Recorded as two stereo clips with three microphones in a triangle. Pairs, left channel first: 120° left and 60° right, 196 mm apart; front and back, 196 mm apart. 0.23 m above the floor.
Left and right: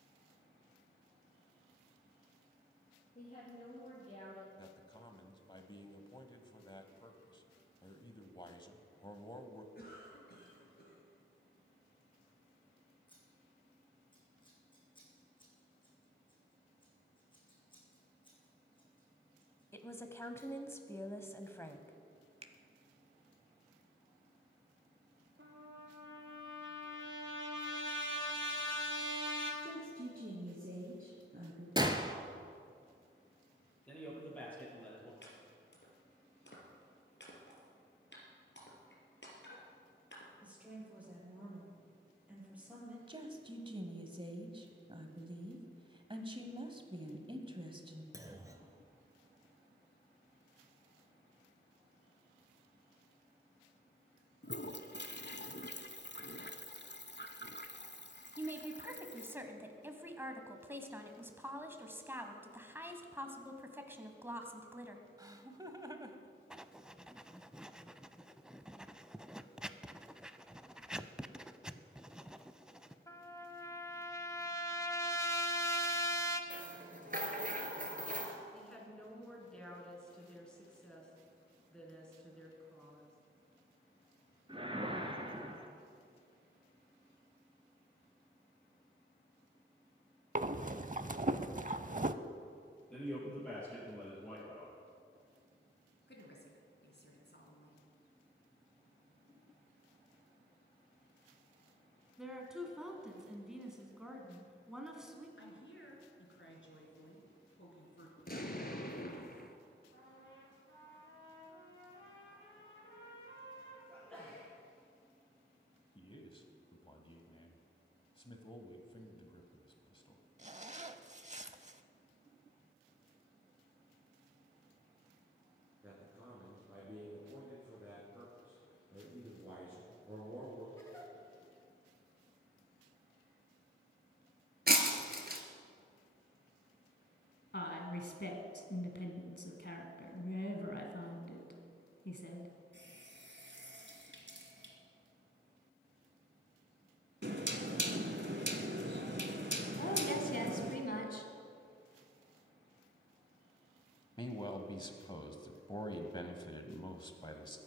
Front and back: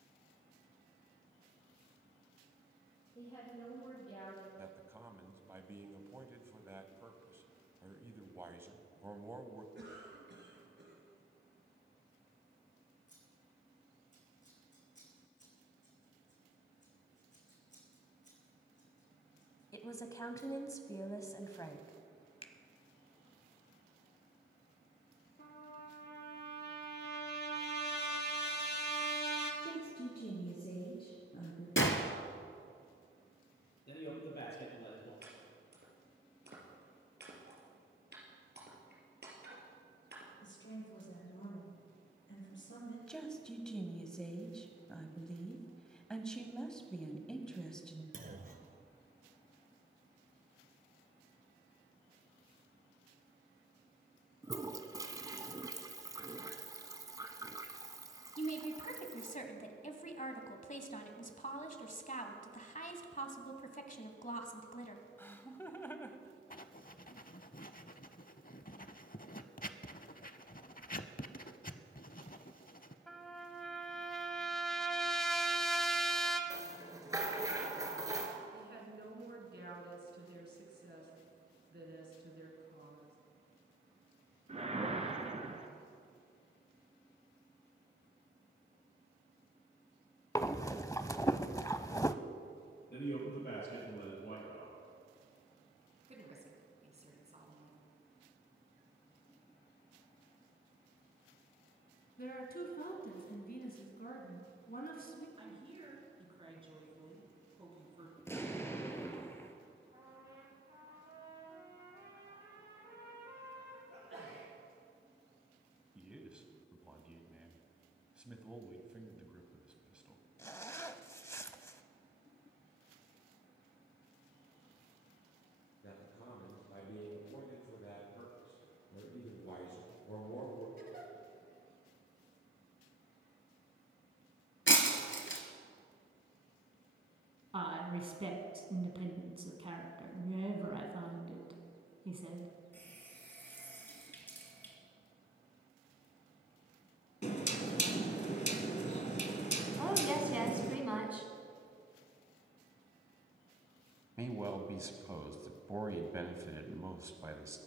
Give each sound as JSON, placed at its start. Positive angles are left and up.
{"t": 3.1, "sound": "a woman speaking", "azimuth_deg": 65, "distance_m": 4.0}
{"t": 4.6, "sound": "a man speaking", "azimuth_deg": 125, "distance_m": 1.0}
{"t": 9.8, "sound": "a cough", "azimuth_deg": 155, "distance_m": 3.5}
{"t": 13.1, "sound": "scissors", "azimuth_deg": 55, "distance_m": 3.5}
{"t": 19.7, "sound": "a woman speaking", "azimuth_deg": 55, "distance_m": 1.1}
{"t": 22.4, "sound": "a finger snap", "azimuth_deg": -35, "distance_m": 0.9}
{"t": 25.4, "sound": "a trumpet", "azimuth_deg": -35, "distance_m": 2.5}
{"t": 29.6, "sound": "a woman speaking", "azimuth_deg": -30, "distance_m": 2.5}
{"t": 31.8, "sound": "a gunshot", "azimuth_deg": 10, "distance_m": 1.1}
{"t": 33.9, "sound": "a man speaking", "azimuth_deg": 35, "distance_m": 6.0}
{"t": 35.2, "sound": "chopping", "azimuth_deg": 145, "distance_m": 3.0}
{"t": 40.4, "sound": "a woman speaking", "azimuth_deg": 25, "distance_m": 5.0}
{"t": 43.1, "sound": "a woman speaking", "azimuth_deg": -85, "distance_m": 1.5}
{"t": 48.1, "sound": "a clunk", "azimuth_deg": -135, "distance_m": 1.2}
{"t": 54.4, "sound": "a toilet flushing", "azimuth_deg": 110, "distance_m": 0.8}
{"t": 58.4, "sound": "a woman speaking", "azimuth_deg": 15, "distance_m": 1.4}
{"t": 65.2, "sound": "laughter", "azimuth_deg": -55, "distance_m": 1.0}
{"t": 66.5, "sound": "writing", "azimuth_deg": 25, "distance_m": 0.5}
{"t": 73.1, "sound": "a trumpet", "azimuth_deg": 85, "distance_m": 0.9}
{"t": 76.5, "sound": "a rattle", "azimuth_deg": -105, "distance_m": 1.8}
{"t": 78.5, "sound": "a woman speaking", "azimuth_deg": -155, "distance_m": 3.5}
{"t": 84.5, "sound": "a whoosh", "azimuth_deg": -120, "distance_m": 1.3}
{"t": 90.3, "sound": "breathing", "azimuth_deg": -65, "distance_m": 0.5}
{"t": 92.9, "sound": "a man speaking", "azimuth_deg": 35, "distance_m": 6.5}
{"t": 96.1, "sound": "a woman speaking", "azimuth_deg": 130, "distance_m": 3.0}
{"t": 102.2, "sound": "a woman speaking", "azimuth_deg": 25, "distance_m": 1.7}
{"t": 105.4, "sound": "a woman speaking", "azimuth_deg": 120, "distance_m": 3.5}
{"t": 108.2, "sound": "an explosion", "azimuth_deg": 75, "distance_m": 1.3}
{"t": 109.9, "sound": "a trumpet", "azimuth_deg": 145, "distance_m": 4.5}
{"t": 113.9, "sound": "a sneeze", "azimuth_deg": -155, "distance_m": 3.5}
{"t": 116.0, "sound": "a man speaking", "azimuth_deg": 100, "distance_m": 1.2}
{"t": 120.4, "sound": "a zipper", "azimuth_deg": -70, "distance_m": 0.6}
{"t": 125.8, "sound": "a man speaking", "azimuth_deg": 20, "distance_m": 3.0}
{"t": 130.8, "sound": "a giggle", "azimuth_deg": -170, "distance_m": 2.0}
{"t": 134.7, "sound": "breaking glass", "azimuth_deg": -20, "distance_m": 1.9}
{"t": 137.5, "sound": "a woman speaking", "azimuth_deg": 125, "distance_m": 1.7}
{"t": 142.7, "sound": "a running tap", "azimuth_deg": -80, "distance_m": 2.5}
{"t": 147.2, "sound": "knocking", "azimuth_deg": -50, "distance_m": 1.3}
{"t": 149.8, "sound": "a woman speaking", "azimuth_deg": 100, "distance_m": 2.0}
{"t": 154.2, "sound": "a man speaking", "azimuth_deg": 130, "distance_m": 1.0}